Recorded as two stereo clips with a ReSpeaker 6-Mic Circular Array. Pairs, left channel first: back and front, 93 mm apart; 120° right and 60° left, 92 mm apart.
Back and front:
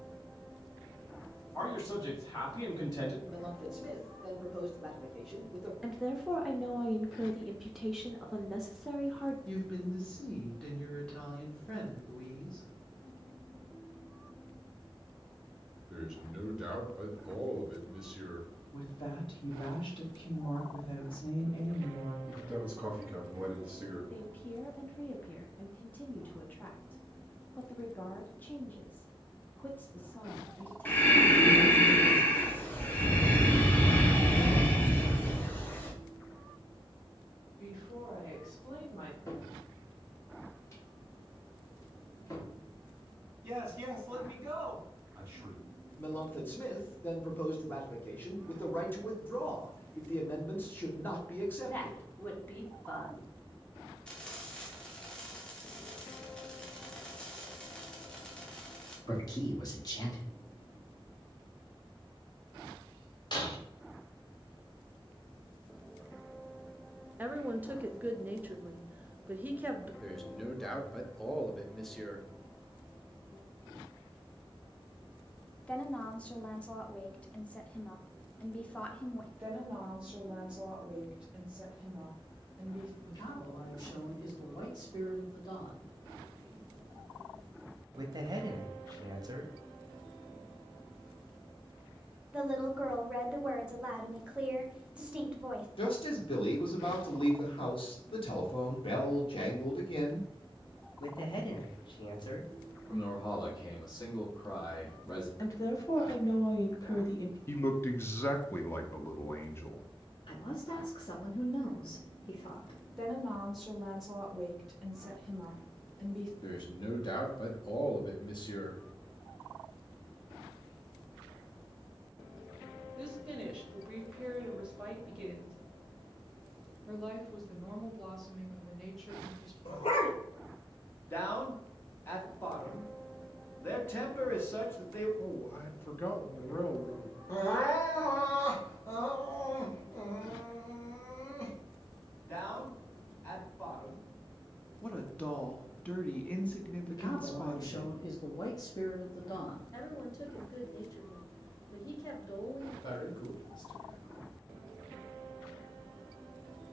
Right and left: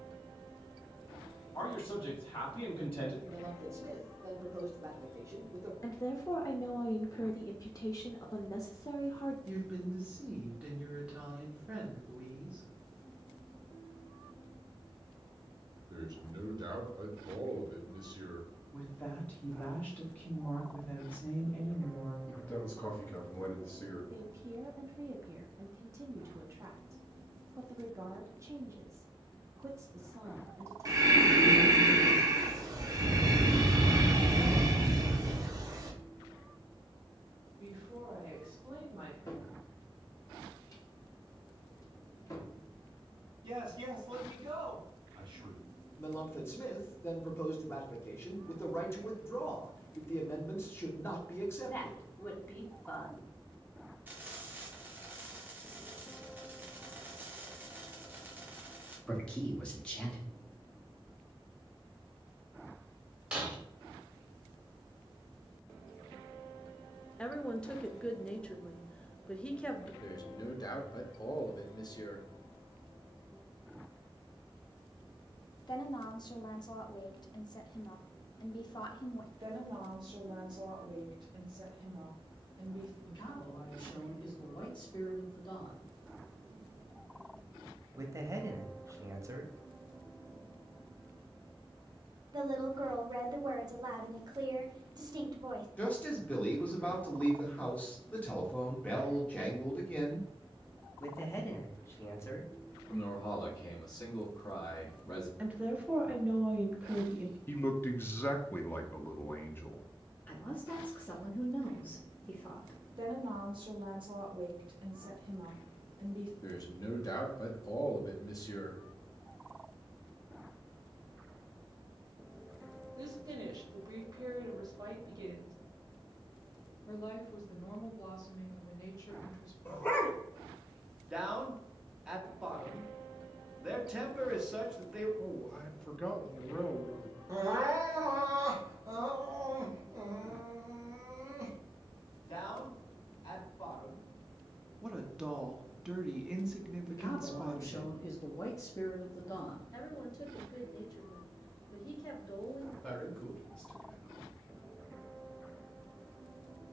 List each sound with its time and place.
1.5 s a man speaking: 135° right, 1.7 m
3.3 s a man speaking: 80° left, 0.7 m
5.8 s a woman speaking: 90° right, 0.6 m
9.4 s a woman speaking: 115° left, 1.0 m
15.9 s a man speaking: 80° left, 1.1 m
18.7 s a woman speaking: 165° left, 1.2 m
22.3 s a man speaking: 65° right, 0.8 m
24.1 s a woman speaking: 110° left, 0.7 m
30.9 s breathing: 110° left, 0.8 m
37.6 s a woman speaking: 120° left, 1.7 m
39.3 s a cupboard door: 145° right, 1.0 m
43.4 s a man speaking: 60° left, 1.5 m
46.0 s a man speaking: 145° right, 1.0 m
51.6 s a woman speaking: 145° right, 1.0 m
54.1 s frying: 110° left, 1.1 m
59.1 s a man speaking: 165° left, 1.5 m
63.3 s breaking glass: 135° left, 1.4 m
67.2 s a woman speaking: 50° right, 0.5 m
70.0 s a man speaking: 95° right, 0.7 m
75.7 s a woman speaking: 110° right, 0.7 m
79.4 s a woman speaking: 75° left, 1.1 m
83.0 s a man speaking: 145° right, 2 m
88.0 s a man speaking: 20° left, 0.6 m
92.3 s a woman speaking: 75° left, 1.1 m
95.8 s a man speaking: 165° left, 1.3 m
101.0 s a man speaking: 175° right, 1.0 m
102.9 s a man speaking: 155° right, 1.5 m
105.4 s a woman speaking: 135° left, 1.1 m
107.5 s a man speaking: 155° right, 0.6 m
110.3 s a woman speaking: 175° left, 1.2 m
113.0 s a woman speaking: 90° left, 1.8 m
116.4 s a man speaking: 165° right, 0.9 m
123.0 s a woman speaking: 75° left, 1.4 m
126.9 s a woman speaking: 90° right, 1.1 m
129.7 s a dog barking: 170° left, 0.9 m
131.1 s a man speaking: 140° left, 1.1 m
135.2 s a man speaking: 170° left, 0.7 m
137.3 s crying: 120° left, 1.0 m
142.3 s a man speaking: 115° right, 1.8 m
144.8 s a woman speaking: 130° left, 0.5 m
146.8 s a man speaking: 160° right, 0.7 m
149.7 s a woman speaking: 145° right, 1.1 m
152.8 s a man speaking: 160° left, 1.5 m